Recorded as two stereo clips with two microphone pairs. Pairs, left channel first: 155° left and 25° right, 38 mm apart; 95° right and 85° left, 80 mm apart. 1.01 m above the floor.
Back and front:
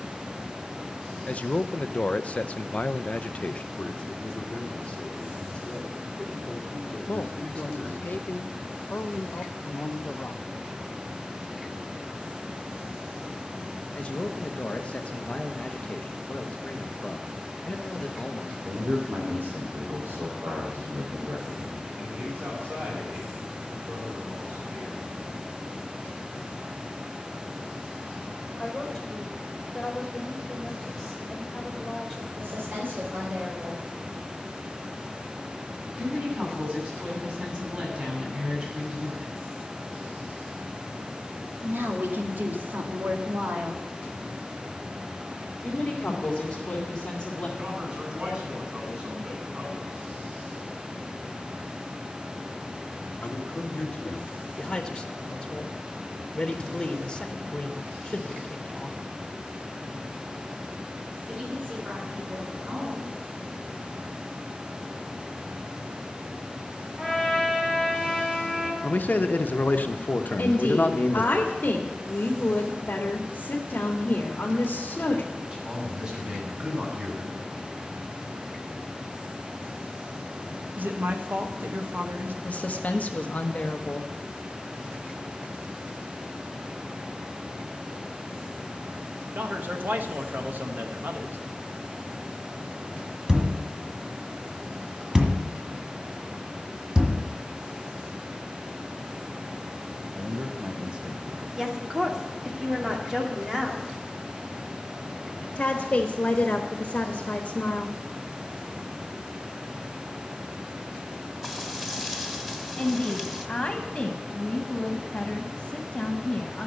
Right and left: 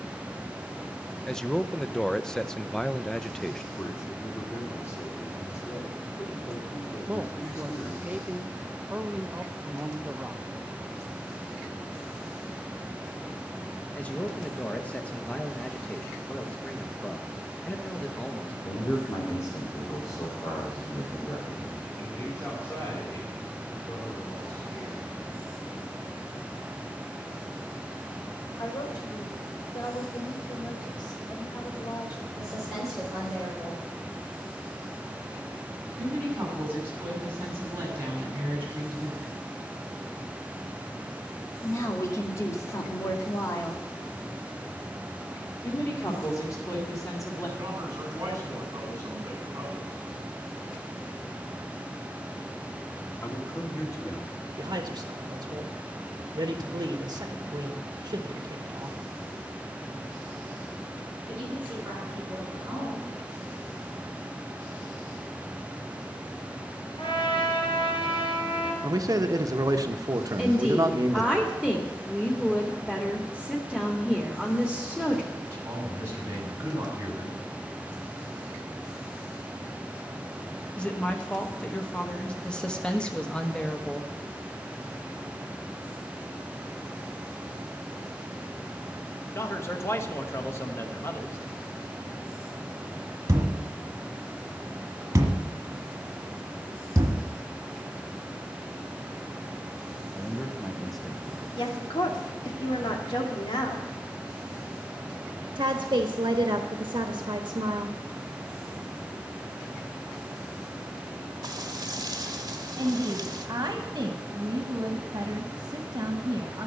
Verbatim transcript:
As you open the door, it sets in violent agitation. Birds get nervous and slow, critical people. Bones are rotating, curling up among the rock. As you open the door, it sets in violent agitation, coils spring and frost. Annabelle is almost full. Here's my instinct to go so far as to make a record. He's outside. I wrote to you that I was beneath the notice and covered larger as a sense of unbearable. Too many couples exploit the sense of letdown that marriage brings with it. Now we can do something worthwhile. Too many couples exploit the sense of letdown. I will come here together. He hides himself, that's all. Ready to flee the second queen should be kicked off. But you can see brown people at home. When we say that it is a relation of four terms, Indeed, we do not mean that... I think we would better sit down here on this soda. Oh, Mister Dane, you could not hear me. Is it my fault that your father... The suspense was unbearable. Daughters are twice more troublesome than their mothers. I wonder if my instinct will go. Yes, of course, if you are not joking now. Tad's face lighted up with a satisfied smile. Indeed, I think we would better sit down here on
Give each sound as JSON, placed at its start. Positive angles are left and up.
{"t": 1.3, "sound": "a man speaking", "azimuth_deg": -165, "distance_m": 0.5}
{"t": 3.8, "sound": "a man speaking", "azimuth_deg": -145, "distance_m": 2.5}
{"t": 7.1, "sound": "a man speaking", "azimuth_deg": 160, "distance_m": 0.7}
{"t": 13.9, "sound": "a man speaking", "azimuth_deg": -160, "distance_m": 1.1}
{"t": 18.6, "sound": "a man speaking", "azimuth_deg": -35, "distance_m": 2.5}
{"t": 21.8, "sound": "a man speaking", "azimuth_deg": -30, "distance_m": 5.0}
{"t": 28.6, "sound": "a woman speaking", "azimuth_deg": -120, "distance_m": 4.0}
{"t": 32.4, "sound": "a woman speaking", "azimuth_deg": -5, "distance_m": 4.0}
{"t": 36.0, "sound": "a woman speaking", "azimuth_deg": 25, "distance_m": 8.5}
{"t": 41.6, "sound": "a woman speaking", "azimuth_deg": -45, "distance_m": 2.0}
{"t": 45.6, "sound": "a woman speaking", "azimuth_deg": -140, "distance_m": 3.5}
{"t": 47.6, "sound": "a man speaking", "azimuth_deg": 35, "distance_m": 8.5}
{"t": 53.2, "sound": "a man speaking", "azimuth_deg": -145, "distance_m": 2.0}
{"t": 54.6, "sound": "a man speaking", "azimuth_deg": 90, "distance_m": 1.2}
{"t": 61.3, "sound": "a woman speaking", "azimuth_deg": 20, "distance_m": 9.0}
{"t": 67.0, "sound": "a trumpet", "azimuth_deg": -100, "distance_m": 5.0}
{"t": 68.8, "sound": "a man speaking", "azimuth_deg": 125, "distance_m": 0.8}
{"t": 70.4, "sound": "a woman speaking", "azimuth_deg": -170, "distance_m": 1.8}
{"t": 75.3, "sound": "a man speaking", "azimuth_deg": 30, "distance_m": 6.0}
{"t": 80.8, "sound": "a woman speaking", "azimuth_deg": -20, "distance_m": 1.4}
{"t": 82.4, "sound": "a woman speaking", "azimuth_deg": -165, "distance_m": 1.1}
{"t": 89.3, "sound": "a man speaking", "azimuth_deg": -40, "distance_m": 1.4}
{"t": 93.3, "sound": "a thud", "azimuth_deg": 45, "distance_m": 1.6}
{"t": 100.2, "sound": "a man speaking", "azimuth_deg": -10, "distance_m": 0.9}
{"t": 101.6, "sound": "a woman speaking", "azimuth_deg": -100, "distance_m": 2.5}
{"t": 105.5, "sound": "a woman speaking", "azimuth_deg": 105, "distance_m": 1.0}
{"t": 111.4, "sound": "frying", "azimuth_deg": 55, "distance_m": 1.4}
{"t": 112.8, "sound": "a woman speaking", "azimuth_deg": 105, "distance_m": 1.3}